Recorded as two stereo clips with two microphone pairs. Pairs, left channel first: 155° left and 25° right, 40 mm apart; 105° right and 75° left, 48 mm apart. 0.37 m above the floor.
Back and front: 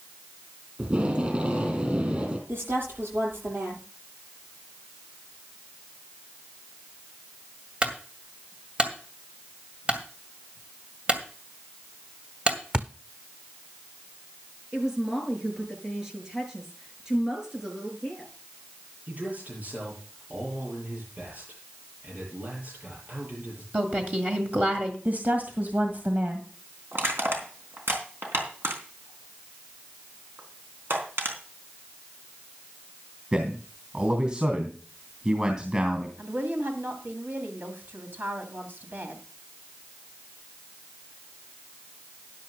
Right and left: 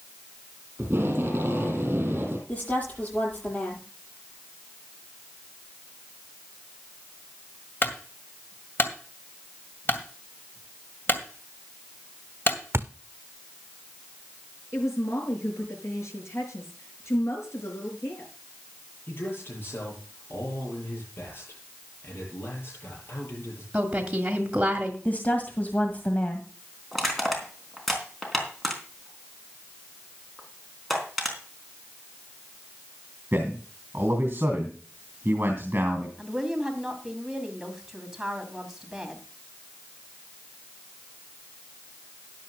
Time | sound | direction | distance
0.8 | tape being pulled | 35° left | 4 m
2.5 | a woman speaking | 45° right | 10 m
7.8 | a clunk | 80° right | 2.5 m
12.7 | a thud | 40° left | 1.1 m
14.7 | a woman speaking | 95° right | 6 m
19.1 | a man speaking | 70° right | 9 m
23.7 | a woman speaking | 15° left | 1.9 m
25.1 | a woman speaking | 55° right | 1.9 m
26.9 | crushing | 15° right | 3.5 m
33.3 | a man speaking | 35° left | 3 m
36.2 | a woman speaking | 5° right | 2.5 m